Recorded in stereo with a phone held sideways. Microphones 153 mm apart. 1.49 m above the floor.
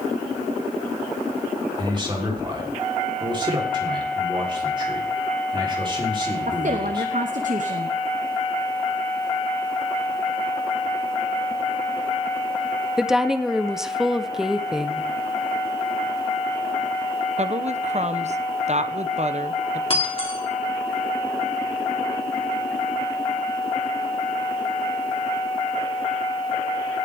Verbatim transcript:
And his son replied, I will sit up tonight and watch the tree, and I shall soon see who it is. A fiddle on your constitution. The dining room was full of gay things. Cover with crumbs, dot with butter.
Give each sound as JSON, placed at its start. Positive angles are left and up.
{"t": 1.8, "sound": "a man speaking", "side_deg": -30, "distance_m": 3.5}
{"t": 6.5, "sound": "a woman speaking", "side_deg": -60, "distance_m": 0.8}
{"t": 13.0, "sound": "a woman speaking", "side_deg": -5, "distance_m": 0.8}
{"t": 17.4, "sound": "a woman speaking", "side_deg": -50, "distance_m": 0.7}
{"t": 19.9, "sound": "breaking glass", "side_deg": 35, "distance_m": 2.5}